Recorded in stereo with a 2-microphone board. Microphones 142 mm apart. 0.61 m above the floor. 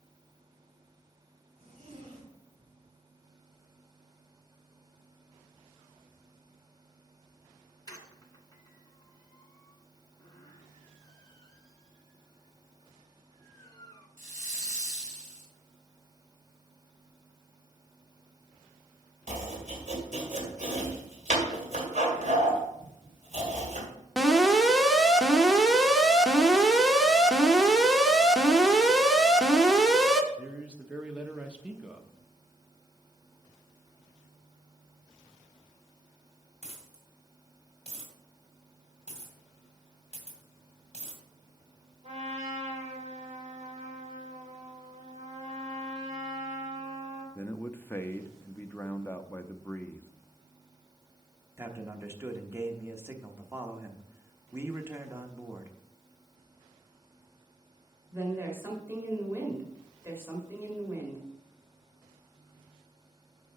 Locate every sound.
1.6 s a zipper: 50° right (ahead or behind), 4.5 m
7.9 s a squeak: 30° left (ahead or behind), 1.1 m
14.2 s a hiss: 75° right (ahead or behind), 2.5 m
19.3 s chopping: 60° right (ahead or behind), 2.5 m
24.2 s an alarm: centre (ahead or behind), 1.0 m
30.3 s a man speaking: 10° right (ahead or behind), 0.8 m
36.6 s a dropped coin: 55° right (ahead or behind), 2 m
42.0 s a trumpet: 50° right (ahead or behind), 2 m
47.4 s a man speaking: 15° left (ahead or behind), 0.6 m
51.6 s a man speaking: 15° right (ahead or behind), 0.9 m
58.1 s a woman speaking: 15° right (ahead or behind), 1.8 m